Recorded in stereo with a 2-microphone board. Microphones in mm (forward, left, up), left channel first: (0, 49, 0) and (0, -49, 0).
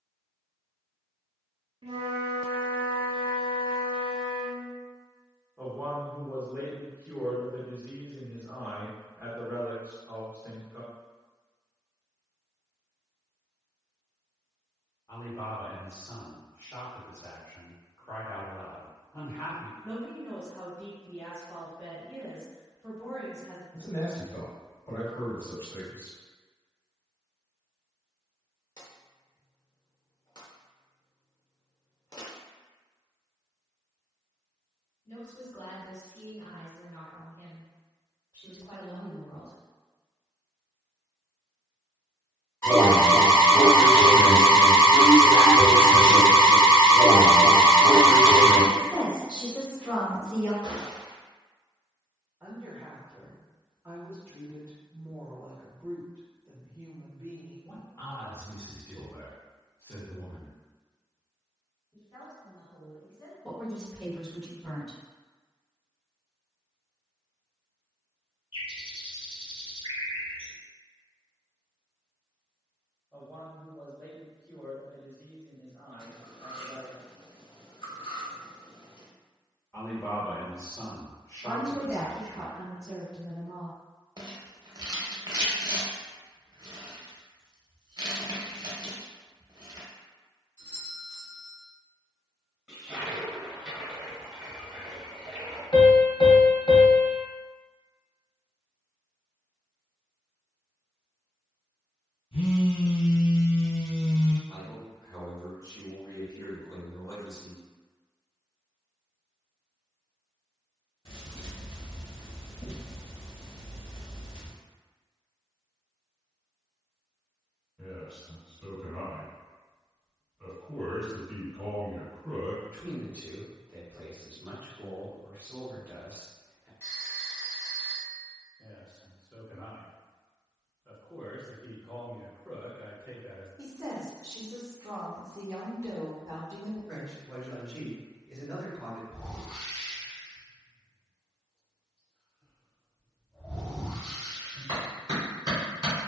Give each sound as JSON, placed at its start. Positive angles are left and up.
{"t": 1.8, "sound": "a flute", "side_deg": -80, "distance_m": 0.7}
{"t": 5.6, "sound": "a man speaking", "side_deg": -20, "distance_m": 1.1}
{"t": 15.1, "sound": "a man speaking", "side_deg": 30, "distance_m": 1.1}
{"t": 19.8, "sound": "a woman speaking", "side_deg": 20, "distance_m": 1.3}
{"t": 23.7, "sound": "a man speaking", "side_deg": 30, "distance_m": 1.4}
{"t": 28.8, "sound": "a drawer", "side_deg": 40, "distance_m": 0.6}
{"t": 35.0, "sound": "a woman speaking", "side_deg": 30, "distance_m": 1.5}
{"t": 38.3, "sound": "a woman speaking", "side_deg": 45, "distance_m": 1.6}
{"t": 42.6, "sound": "an alarm", "side_deg": 30, "distance_m": 1.7}
{"t": 48.7, "sound": "a woman speaking", "side_deg": -15, "distance_m": 1.2}
{"t": 50.6, "sound": "a gunshot", "side_deg": -50, "distance_m": 0.5}
{"t": 52.4, "sound": "a woman speaking", "side_deg": -10, "distance_m": 1.0}
{"t": 57.6, "sound": "a man speaking", "side_deg": 25, "distance_m": 0.9}
{"t": 61.9, "sound": "a woman speaking", "side_deg": 50, "distance_m": 1.7}
{"t": 63.4, "sound": "a woman speaking", "side_deg": 0, "distance_m": 1.2}
{"t": 68.5, "sound": "a bird", "side_deg": 65, "distance_m": 0.8}
{"t": 73.1, "sound": "a man speaking", "side_deg": 10, "distance_m": 1.4}
{"t": 76.0, "sound": "cutlery clinking", "side_deg": 70, "distance_m": 1.3}
{"t": 79.7, "sound": "a man speaking", "side_deg": 30, "distance_m": 1.3}
{"t": 81.4, "sound": "a woman speaking", "side_deg": -5, "distance_m": 1.9}
{"t": 84.2, "sound": "a rattle", "side_deg": -45, "distance_m": 0.5}
{"t": 90.6, "sound": "a doorbell", "side_deg": -20, "distance_m": 1.3}
{"t": 92.7, "sound": "a toilet flushing", "side_deg": -10, "distance_m": 1.3}
{"t": 95.7, "sound": "a piano", "side_deg": 50, "distance_m": 0.5}
{"t": 102.3, "sound": "a phone buzzing", "side_deg": 65, "distance_m": 1.5}
{"t": 104.5, "sound": "a man speaking", "side_deg": 40, "distance_m": 1.2}
{"t": 111.0, "sound": "a thud", "side_deg": 70, "distance_m": 1.0}
{"t": 117.8, "sound": "a man speaking", "side_deg": 0, "distance_m": 1.8}
{"t": 122.7, "sound": "a man speaking", "side_deg": -15, "distance_m": 1.1}
{"t": 126.8, "sound": "a phone ringing", "side_deg": 20, "distance_m": 0.9}
{"t": 128.6, "sound": "a man speaking", "side_deg": 10, "distance_m": 1.0}
{"t": 133.6, "sound": "a woman speaking", "side_deg": -35, "distance_m": 0.8}
{"t": 136.9, "sound": "a man speaking", "side_deg": -5, "distance_m": 1.1}
{"t": 139.1, "sound": "a whoosh", "side_deg": 15, "distance_m": 1.1}
{"t": 144.7, "sound": "a clap", "side_deg": -45, "distance_m": 1.4}